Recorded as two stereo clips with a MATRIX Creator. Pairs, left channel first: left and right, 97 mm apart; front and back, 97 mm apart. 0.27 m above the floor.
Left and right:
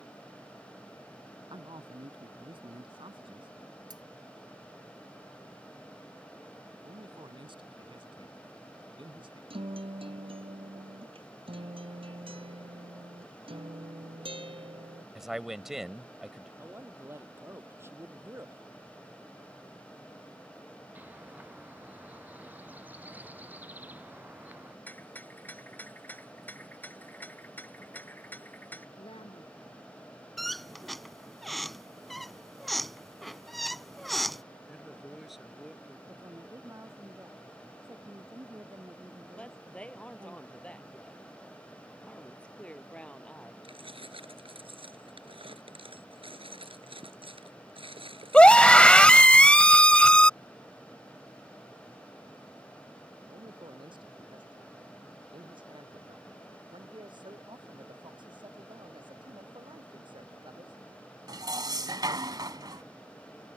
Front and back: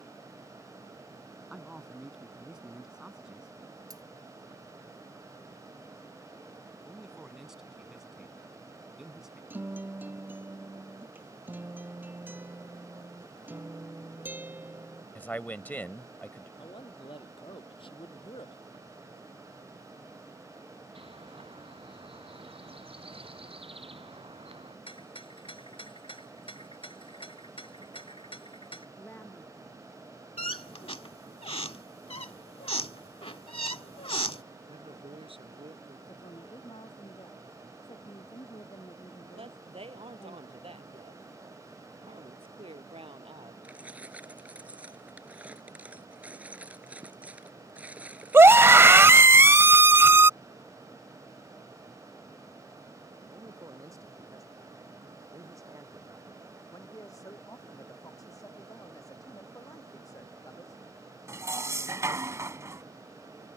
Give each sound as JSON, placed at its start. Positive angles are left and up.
{"t": 1.5, "sound": "a man speaking", "azimuth_deg": -100}
{"t": 3.9, "sound": "cutlery clinking", "azimuth_deg": -135}
{"t": 6.8, "sound": "a man speaking", "azimuth_deg": -95}
{"t": 9.5, "sound": "a guitar", "azimuth_deg": -110}
{"t": 15.2, "sound": "a man speaking", "azimuth_deg": -15}
{"t": 16.6, "sound": "a man speaking", "azimuth_deg": -25}
{"t": 20.9, "sound": "a bird", "azimuth_deg": -165}
{"t": 24.9, "sound": "a rattle", "azimuth_deg": 20}
{"t": 29.0, "sound": "a woman speaking", "azimuth_deg": 70}
{"t": 30.4, "sound": "a squeak", "azimuth_deg": 0}
{"t": 34.7, "sound": "a man speaking", "azimuth_deg": 180}
{"t": 36.1, "sound": "a woman speaking", "azimuth_deg": -30}
{"t": 39.4, "sound": "a woman speaking", "azimuth_deg": 165}
{"t": 43.6, "sound": "keys jangling", "azimuth_deg": -105}
{"t": 48.3, "sound": "a scream", "azimuth_deg": 155}
{"t": 53.3, "sound": "a man speaking", "azimuth_deg": -125}
{"t": 56.7, "sound": "a man speaking", "azimuth_deg": -55}
{"t": 61.3, "sound": "dishes clattering", "azimuth_deg": -125}